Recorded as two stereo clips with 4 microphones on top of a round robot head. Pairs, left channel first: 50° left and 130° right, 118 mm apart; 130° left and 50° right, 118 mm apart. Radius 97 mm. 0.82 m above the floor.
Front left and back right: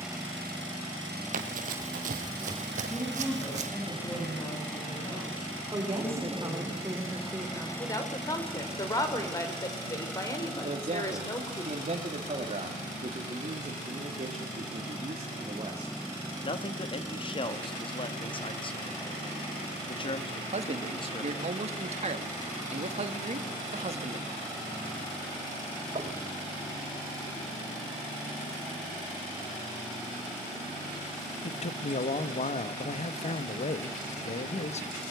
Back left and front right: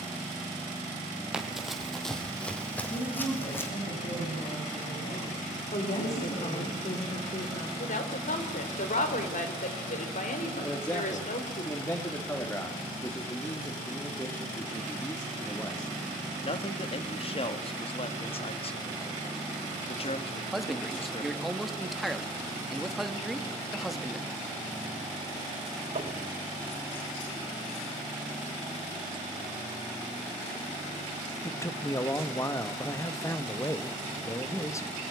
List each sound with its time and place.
1.3 s running footsteps: 135° right, 2 m; by 3.7 s 160° right, 3 m
2.9 s a woman speaking: 115° left, 7 m
5.7 s a woman speaking: 160° left, 3.5 m
7.8 s a woman speaking: 115° left, 3.5 m
10.6 s a man speaking: 165° right, 2.5 m
16.4 s a man speaking: 95° left, 1.6 m
20.5 s a man speaking: 140° right, 2.0 m
25.9 s knocking: 80° right, 5 m
31.4 s a man speaking: 65° left, 1.1 m